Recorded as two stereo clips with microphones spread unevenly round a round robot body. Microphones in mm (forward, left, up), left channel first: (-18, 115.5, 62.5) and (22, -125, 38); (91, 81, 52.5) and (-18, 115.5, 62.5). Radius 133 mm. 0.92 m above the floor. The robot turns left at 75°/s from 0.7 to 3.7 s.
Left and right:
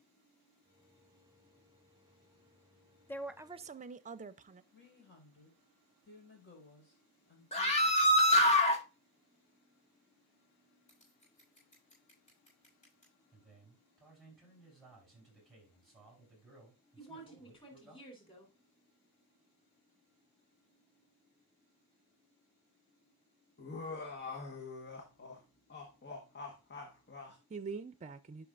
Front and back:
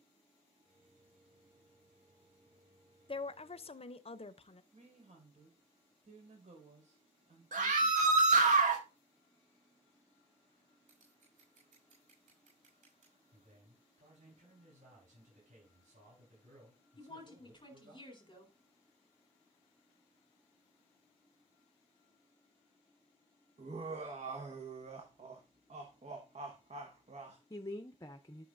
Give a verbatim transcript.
There were ever so many other punishments. three hundred Pirnagawas and And then Tarzan turned his eyes into the cave and saw that the girl... You wanted me twenty years ago. He leaned back and he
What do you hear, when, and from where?
3.1 s a woman speaking: 15° left, 0.6 m; by 4.6 s 30° right, 0.6 m
4.7 s a woman speaking: 150° left, 4.5 m
7.5 s a scream: 165° left, 1.9 m
10.9 s scissors: 165° left, 6.5 m
13.3 s a man speaking: 170° right, 8 m
17.0 s a woman speaking: 30° left, 3 m
23.6 s laughter: 145° left, 1.2 m
27.5 s a woman speaking: 50° right, 0.5 m